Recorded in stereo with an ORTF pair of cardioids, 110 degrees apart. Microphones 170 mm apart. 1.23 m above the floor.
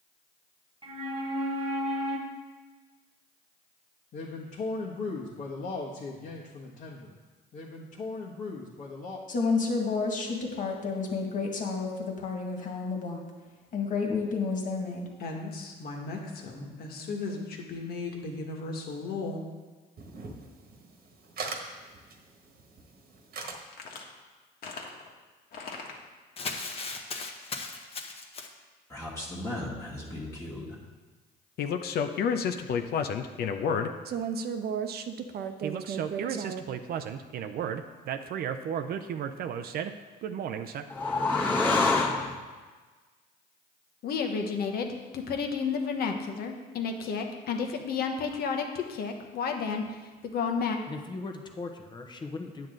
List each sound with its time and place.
0.8 s a flute: 30° right, 1.6 m
4.1 s a man speaking: 55° left, 1.3 m
7.5 s a man speaking: 50° left, 1.3 m
9.3 s a woman speaking: 50° left, 1.9 m
15.2 s a woman speaking: 60° left, 1.8 m
20.0 s a camera shutter: 55° right, 1.3 m
23.7 s a crack: 65° left, 1.4 m
26.4 s crumpling: 35° left, 1.1 m
28.9 s a man speaking: 15° left, 1.7 m
31.6 s a man speaking: 60° left, 0.7 m
34.0 s a woman speaking: 60° right, 0.8 m
35.6 s a man speaking: 60° right, 0.5 m
40.9 s a whoosh: 10° left, 1.4 m
44.0 s a woman speaking: 60° left, 1.2 m
50.9 s a man speaking: 25° left, 1.0 m